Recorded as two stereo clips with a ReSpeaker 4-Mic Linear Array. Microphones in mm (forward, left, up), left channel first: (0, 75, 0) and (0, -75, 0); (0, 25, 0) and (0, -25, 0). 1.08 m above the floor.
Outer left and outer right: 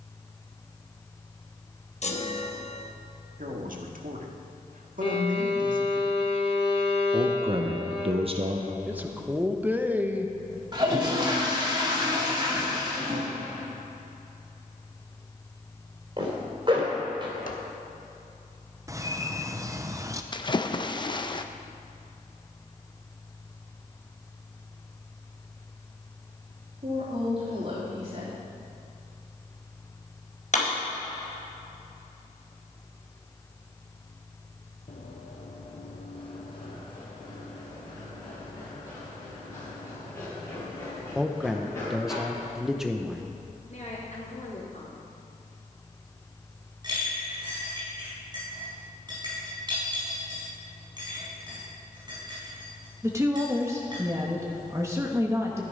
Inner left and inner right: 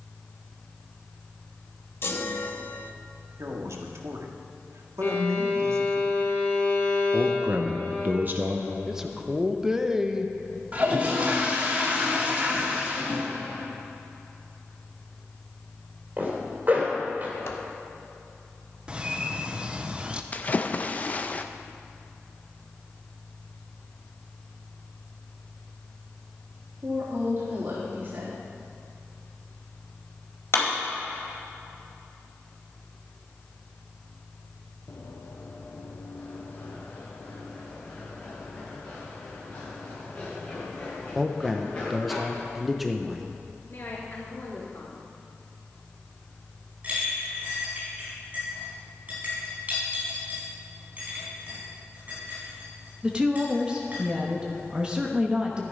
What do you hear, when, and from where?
2.0 s a chime: 50° left (ahead or behind), 1.0 m
3.4 s a man speaking: 65° right (ahead or behind), 1.6 m
5.0 s a violin: 40° left (ahead or behind), 1.8 m
7.1 s a man speaking: 40° right (ahead or behind), 0.8 m
8.9 s a man speaking: 10° right (ahead or behind), 0.9 m
10.7 s a toilet flushing: 30° right (ahead or behind), 2 m
16.2 s a zipper: 35° right (ahead or behind), 3 m
17.5 s a squeak: 65° left (ahead or behind), 1.1 m
18.9 s a bird: 20° right (ahead or behind), 0.7 m
20.3 s a splash: 30° left (ahead or behind), 0.6 m
26.8 s a woman speaking: 50° right (ahead or behind), 3 m
30.5 s a clap: 55° left (ahead or behind), 4.5 m
34.9 s running footsteps: 50° left (ahead or behind), 1.5 m; by 42.1 s 20° left (ahead or behind), 8.5 m
41.1 s a man speaking: centre (ahead or behind), 0.7 m
43.7 s a woman speaking: 50° left (ahead or behind), 3 m
46.8 s a clink: 30° right (ahead or behind), 5 m
53.0 s a woman speaking: 20° right (ahead or behind), 1.1 m